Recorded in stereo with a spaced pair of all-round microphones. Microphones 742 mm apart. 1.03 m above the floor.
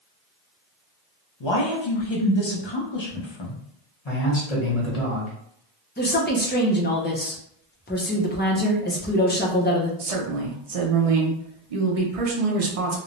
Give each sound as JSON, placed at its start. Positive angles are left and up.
{"t": 1.4, "sound": "a man speaking", "side_deg": 40, "distance_m": 0.7}
{"t": 4.0, "sound": "a man speaking", "side_deg": 55, "distance_m": 1.1}
{"t": 6.0, "sound": "a woman speaking", "side_deg": 15, "distance_m": 0.6}
{"t": 10.0, "sound": "a woman speaking", "side_deg": -55, "distance_m": 0.6}